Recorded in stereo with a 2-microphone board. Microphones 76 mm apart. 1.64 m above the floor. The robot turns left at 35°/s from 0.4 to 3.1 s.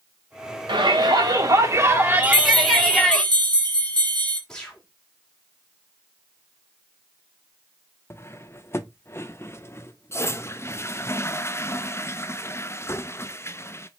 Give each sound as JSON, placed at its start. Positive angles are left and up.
{"t": 0.7, "sound": "a shout", "azimuth_deg": -110, "distance_m": 3.5}
{"t": 2.2, "sound": "a bell", "azimuth_deg": -80, "distance_m": 2.5}
{"t": 4.5, "sound": "a gunshot", "side_deg": 10, "distance_m": 3.5}
{"t": 8.1, "sound": "cutlery clinking", "side_deg": 30, "distance_m": 0.8}
{"t": 10.1, "sound": "a toilet flushing", "side_deg": 30, "distance_m": 0.6}